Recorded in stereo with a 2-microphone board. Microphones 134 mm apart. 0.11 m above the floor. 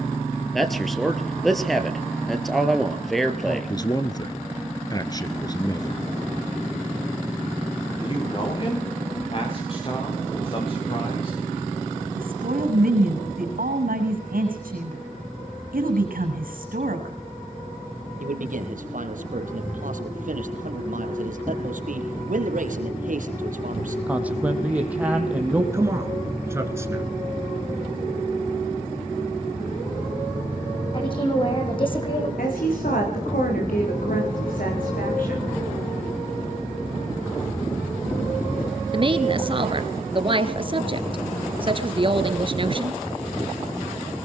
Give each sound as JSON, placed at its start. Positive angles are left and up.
{"t": 0.5, "sound": "a man speaking", "side_deg": 0, "distance_m": 1.9}
{"t": 3.4, "sound": "a man speaking", "side_deg": 30, "distance_m": 1.3}
{"t": 8.0, "sound": "a man speaking", "side_deg": 40, "distance_m": 8.5}
{"t": 12.2, "sound": "a woman speaking", "side_deg": -75, "distance_m": 6.5}
{"t": 18.2, "sound": "a man speaking", "side_deg": -65, "distance_m": 3.5}
{"t": 24.1, "sound": "a man speaking", "side_deg": -10, "distance_m": 3.5}
{"t": 25.7, "sound": "a man speaking", "side_deg": -20, "distance_m": 1.4}
{"t": 30.9, "sound": "a woman speaking", "side_deg": 35, "distance_m": 5.5}
{"t": 32.4, "sound": "a woman speaking", "side_deg": 75, "distance_m": 7.5}
{"t": 38.9, "sound": "a woman speaking", "side_deg": -40, "distance_m": 1.7}